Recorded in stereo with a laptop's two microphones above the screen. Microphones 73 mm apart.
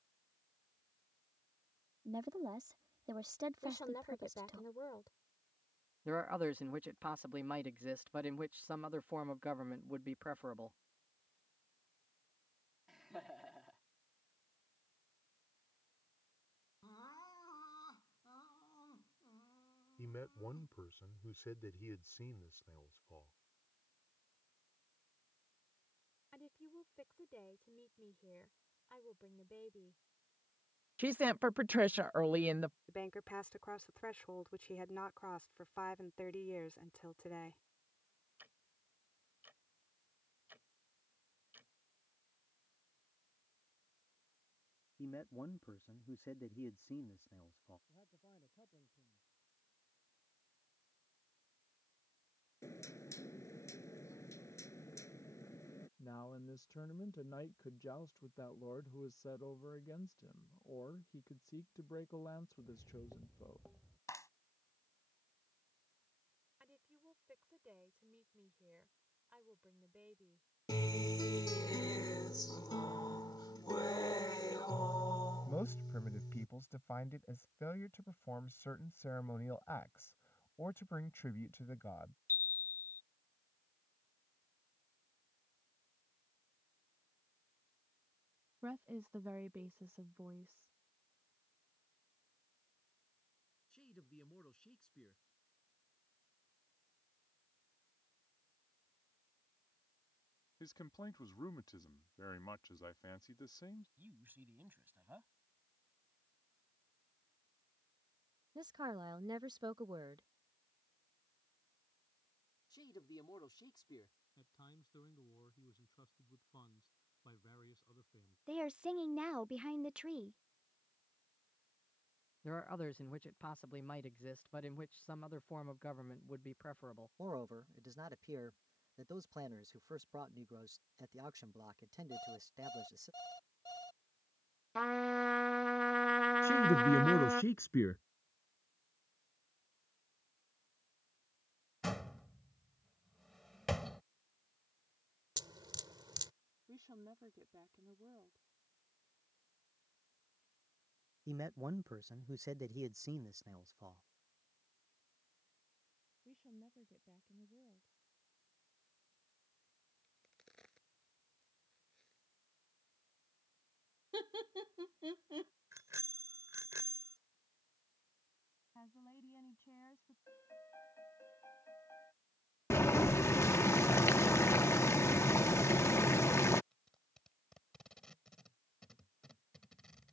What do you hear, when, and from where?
2.0 s a woman speaking: 60° right (ahead or behind)
3.6 s a woman speaking: 55° left (ahead or behind)
6.0 s a man speaking: 20° right (ahead or behind)
12.9 s laughter: 5° right (ahead or behind)
16.8 s crying: 65° left (ahead or behind)
20.0 s a man speaking: 35° left (ahead or behind)
26.3 s a woman speaking: 20° left (ahead or behind)
31.0 s a woman speaking: 25° right (ahead or behind)
32.9 s a woman speaking: 20° left (ahead or behind)
38.4 s ticking: 25° right (ahead or behind)
45.0 s a man speaking: 35° left (ahead or behind)
47.9 s a man speaking: 75° left (ahead or behind)
52.6 s knocking: 40° left (ahead or behind)
56.0 s a man speaking: 50° left (ahead or behind)
62.6 s footsteps: 30° left (ahead or behind); by 64.0 s centre (ahead or behind)
64.1 s a clap: 45° left (ahead or behind)
66.6 s a woman speaking: 15° right (ahead or behind)
70.7 s a guitar: 70° left (ahead or behind)
75.5 s a man speaking: 35° left (ahead or behind)
82.3 s a chime: 35° left (ahead or behind)
88.6 s a woman speaking: 30° right (ahead or behind)
93.7 s a man speaking: 10° left (ahead or behind)
100.6 s a man speaking: 65° left (ahead or behind)
104.0 s a man speaking: 30° right (ahead or behind)
108.5 s a woman speaking: 75° right (ahead or behind)
112.7 s a man speaking: 75° left (ahead or behind)
114.4 s a man speaking: 70° left (ahead or behind)
118.5 s a woman speaking: 15° right (ahead or behind)
122.4 s a man speaking: 20° left (ahead or behind)
127.2 s a man speaking: 55° right (ahead or behind)
132.1 s an alarm clock: 65° left (ahead or behind)
134.8 s a trumpet: 10° right (ahead or behind)
136.4 s a man speaking: 35° left (ahead or behind)
141.8 s a door slam: 5° left (ahead or behind)
145.4 s dripping: 90° right
146.7 s a woman speaking: 60° right (ahead or behind)
151.3 s a man speaking: 45° right (ahead or behind)
156.2 s a woman speaking: 5° right (ahead or behind)
160.0 s a crack: 10° left (ahead or behind)
164.1 s laughter: 80° right
165.7 s a bicycle bell: 45° right (ahead or behind)
168.8 s a woman speaking: 30° left (ahead or behind)
170.3 s a piano: 35° left (ahead or behind)
172.7 s boiling: 40° left (ahead or behind)
176.7 s tape being pulled: 10° left (ahead or behind)